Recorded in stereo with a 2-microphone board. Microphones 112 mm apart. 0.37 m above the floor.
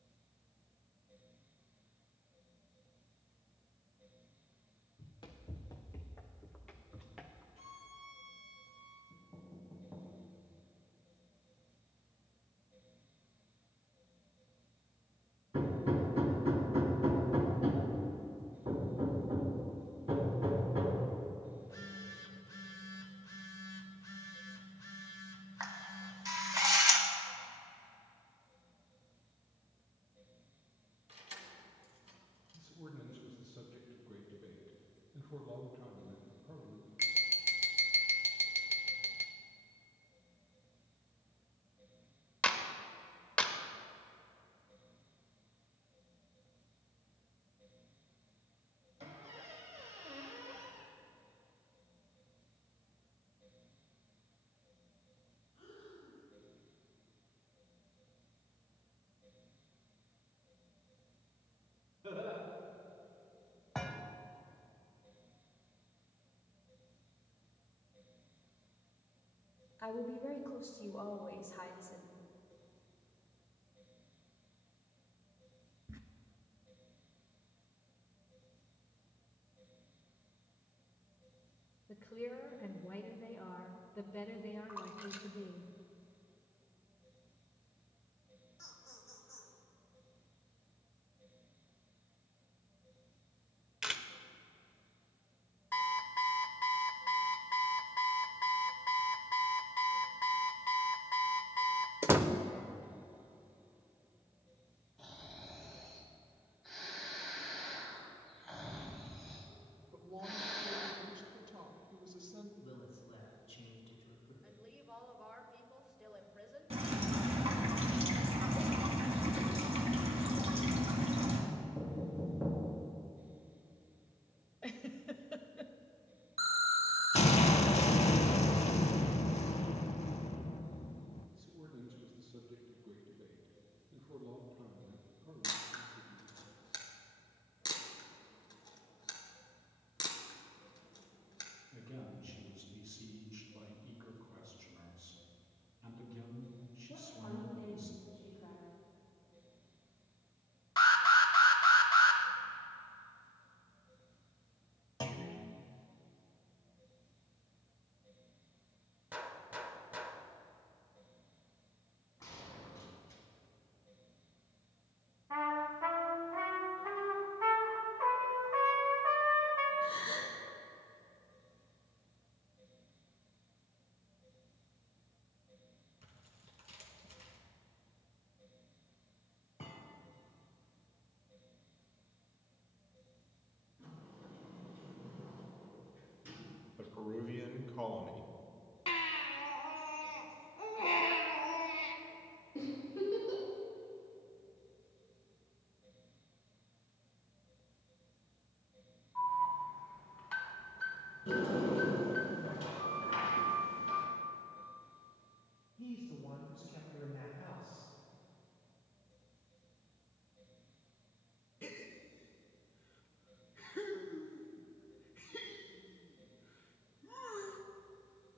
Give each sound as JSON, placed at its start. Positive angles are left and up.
{"t": 5.0, "sound": "running footsteps", "side_deg": 50, "distance_m": 1.5}
{"t": 7.5, "sound": "a violin", "side_deg": -70, "distance_m": 3.0}
{"t": 9.1, "sound": "knocking", "side_deg": -20, "distance_m": 2.5}
{"t": 15.5, "sound": "hammering", "side_deg": -65, "distance_m": 2.0}
{"t": 21.6, "sound": "a phone buzzing", "side_deg": 30, "distance_m": 1.2}
{"t": 25.6, "sound": "a camera shutter", "side_deg": -35, "distance_m": 1.3}
{"t": 31.1, "sound": "keys jangling", "side_deg": -70, "distance_m": 1.8}
{"t": 32.5, "sound": "a man speaking", "side_deg": -40, "distance_m": 1.4}
{"t": 37.0, "sound": "tapping", "side_deg": -25, "distance_m": 0.6}
{"t": 42.4, "sound": "a clap", "side_deg": 10, "distance_m": 0.8}
{"t": 49.0, "sound": "a squeak", "side_deg": -80, "distance_m": 2.0}
{"t": 55.5, "sound": "breathing", "side_deg": 70, "distance_m": 3.5}
{"t": 62.0, "sound": "laughter", "side_deg": -65, "distance_m": 3.0}
{"t": 63.8, "sound": "a thud", "side_deg": 5, "distance_m": 0.9}
{"t": 69.8, "sound": "a woman speaking", "side_deg": 25, "distance_m": 1.0}
{"t": 75.9, "sound": "a squeak", "side_deg": -25, "distance_m": 0.7}
{"t": 81.9, "sound": "a woman speaking", "side_deg": 20, "distance_m": 0.8}
{"t": 84.7, "sound": "a splash", "side_deg": -15, "distance_m": 0.7}
{"t": 88.6, "sound": "laughter", "side_deg": 30, "distance_m": 2.5}
{"t": 93.8, "sound": "a camera shutter", "side_deg": -5, "distance_m": 0.6}
{"t": 95.7, "sound": "an alarm clock", "side_deg": 20, "distance_m": 0.7}
{"t": 102.0, "sound": "a door slam", "side_deg": -20, "distance_m": 0.5}
{"t": 105.0, "sound": "snoring", "side_deg": 0, "distance_m": 2.0}
{"t": 109.9, "sound": "a woman speaking", "side_deg": -45, "distance_m": 1.5}
{"t": 112.6, "sound": "a man speaking", "side_deg": 70, "distance_m": 3.5}
{"t": 114.4, "sound": "a woman speaking", "side_deg": -5, "distance_m": 1.2}
{"t": 116.7, "sound": "dripping", "side_deg": -65, "distance_m": 1.6}
{"t": 121.5, "sound": "knocking", "side_deg": 0, "distance_m": 4.0}
{"t": 124.6, "sound": "a giggle", "side_deg": 10, "distance_m": 0.6}
{"t": 126.4, "sound": "an explosion", "side_deg": 75, "distance_m": 0.5}
{"t": 131.3, "sound": "a man speaking", "side_deg": -55, "distance_m": 3.5}
{"t": 135.4, "sound": "a camera shutter", "side_deg": 40, "distance_m": 1.4}
{"t": 141.7, "sound": "a man speaking", "side_deg": -30, "distance_m": 4.0}
{"t": 146.9, "sound": "a woman speaking", "side_deg": 65, "distance_m": 2.0}
{"t": 150.8, "sound": "an alarm", "side_deg": 45, "distance_m": 1.2}
{"t": 155.0, "sound": "a clunk", "side_deg": 40, "distance_m": 1.0}
{"t": 159.1, "sound": "a gunshot", "side_deg": -15, "distance_m": 0.8}
{"t": 162.2, "sound": "a gunshot", "side_deg": 30, "distance_m": 3.0}
{"t": 165.3, "sound": "a trumpet", "side_deg": -30, "distance_m": 1.4}
{"t": 169.8, "sound": "a gasp", "side_deg": 55, "distance_m": 2.5}
{"t": 176.0, "sound": "tearing paper", "side_deg": -80, "distance_m": 2.0}
{"t": 179.6, "sound": "a thud", "side_deg": 85, "distance_m": 3.0}
{"t": 183.8, "sound": "a sliding door", "side_deg": -20, "distance_m": 2.5}
{"t": 186.8, "sound": "a man speaking", "side_deg": -5, "distance_m": 1.1}
{"t": 188.9, "sound": "a baby crying", "side_deg": 60, "distance_m": 1.0}
{"t": 192.6, "sound": "a giggle", "side_deg": 25, "distance_m": 4.0}
{"t": 199.2, "sound": "an alarm", "side_deg": 10, "distance_m": 2.0}
{"t": 201.3, "sound": "a sliding door", "side_deg": 80, "distance_m": 3.5}
{"t": 205.8, "sound": "a man speaking", "side_deg": 55, "distance_m": 2.0}
{"t": 211.6, "sound": "a gasp", "side_deg": 20, "distance_m": 0.9}